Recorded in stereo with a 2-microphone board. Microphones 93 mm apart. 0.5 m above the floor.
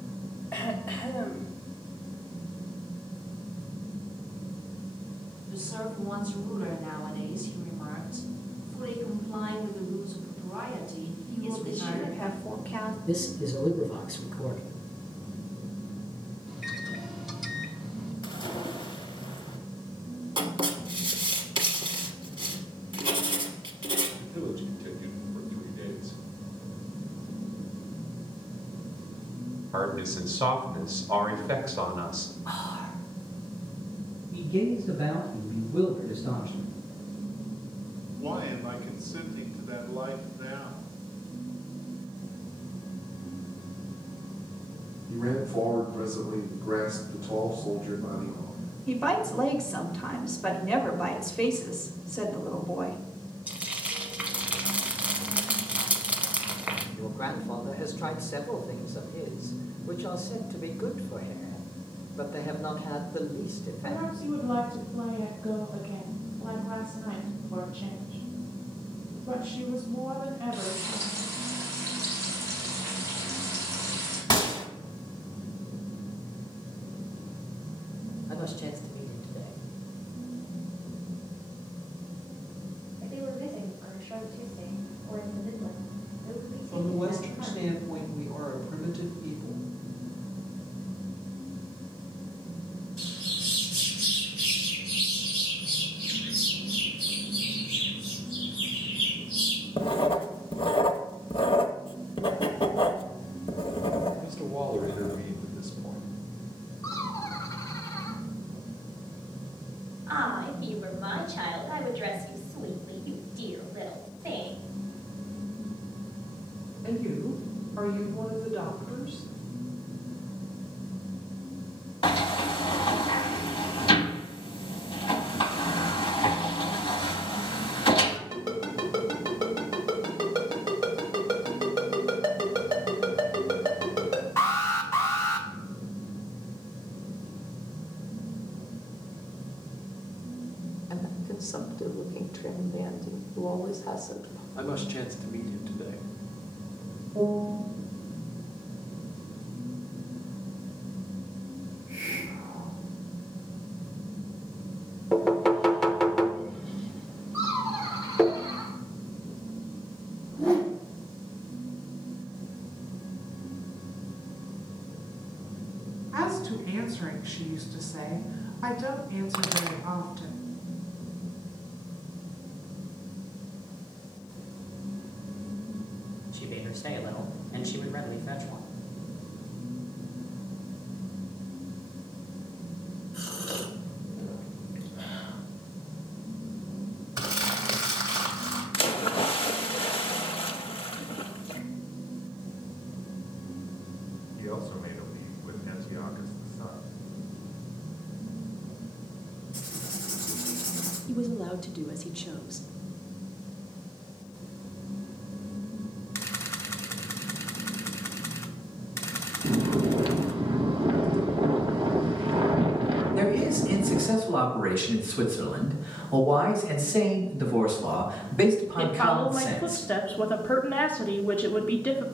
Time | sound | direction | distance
0.5 | throat clearing | 20° left (ahead or behind) | 1.4 m
5.5 | a woman speaking | 15° right (ahead or behind) | 4 m
11.3 | a woman speaking | 15° left (ahead or behind) | 1.3 m
13.1 | a man speaking | 5° left (ahead or behind) | 3 m
16.5 | a microwave | 5° right (ahead or behind) | 0.8 m
18.2 | a splash | 65° left (ahead or behind) | 1.2 m
20.4 | writing | 70° right (ahead or behind) | 1.2 m
24.2 | a man speaking | 40° right (ahead or behind) | 2 m
29.7 | a man speaking | 45° right (ahead or behind) | 1.8 m
32.5 | whispering | 35° left (ahead or behind) | 1.0 m
34.3 | a man speaking | 35° right (ahead or behind) | 4 m
38.2 | a man speaking | 45° right (ahead or behind) | 1.3 m
45.1 | a man speaking | 30° right (ahead or behind) | 3.5 m
48.9 | a woman speaking | 5° left (ahead or behind) | 1.7 m
53.5 | frying | 15° right (ahead or behind) | 0.8 m
57.0 | a man speaking | 25° left (ahead or behind) | 1.4 m
63.8 | a woman speaking | 30° right (ahead or behind) | 2 m
70.5 | frying | 30° right (ahead or behind) | 4 m
74.3 | a gunshot | 50° left (ahead or behind) | 0.8 m
78.3 | a man speaking | 35° left (ahead or behind) | 1.5 m
83.0 | a woman speaking | 10° right (ahead or behind) | 2.5 m
86.7 | a woman speaking | 5° right (ahead or behind) | 2 m
93.0 | a bird | centre (ahead or behind) | 3.5 m
99.8 | writing | 75° left (ahead or behind) | 0.8 m
104.2 | a man speaking | 25° right (ahead or behind) | 1.4 m
106.8 | laughter | 35° left (ahead or behind) | 0.8 m
110.1 | a woman speaking | 30° right (ahead or behind) | 3 m
116.8 | a woman speaking | 5° left (ahead or behind) | 1.6 m
122.0 | a sliding door | 75° left (ahead or behind) | 0.7 m
128.2 | a ringtone | 45° right (ahead or behind) | 1.5 m
134.4 | an alarm | 30° left (ahead or behind) | 1.0 m
140.9 | a woman speaking | 40° left (ahead or behind) | 1.1 m
144.6 | a man speaking | 25° left (ahead or behind) | 1.1 m
147.2 | a piano | 70° right (ahead or behind) | 1.2 m
151.7 | a hiss | 25° right (ahead or behind) | 2.5 m
155.1 | knocking | 5° left (ahead or behind) | 0.7 m
157.3 | laughter | 35° right (ahead or behind) | 3 m
160.2 | a whoosh | 10° left (ahead or behind) | 3 m
166.1 | a woman speaking | 35° right (ahead or behind) | 3.5 m
169.3 | a pop | 50° right (ahead or behind) | 0.6 m
176.3 | a man speaking | 35° left (ahead or behind) | 1.5 m
183.1 | a gasp | 5° left (ahead or behind) | 2.5 m
187.2 | crumpling | 40° right (ahead or behind) | 1.7 m
188.7 | a splash | 85° left | 0.7 m
194.4 | a man speaking | 55° left (ahead or behind) | 1.3 m
199.5 | writing | 25° right (ahead or behind) | 3 m
201.1 | a woman speaking | 5° left (ahead or behind) | 0.7 m
206.2 | a camera shutter | 30° left (ahead or behind) | 0.5 m
209.4 | snoring | 85° right | 1.0 m
213.2 | a man speaking | 20° right (ahead or behind) | 3.5 m
218.8 | a woman speaking | 20° left (ahead or behind) | 1.0 m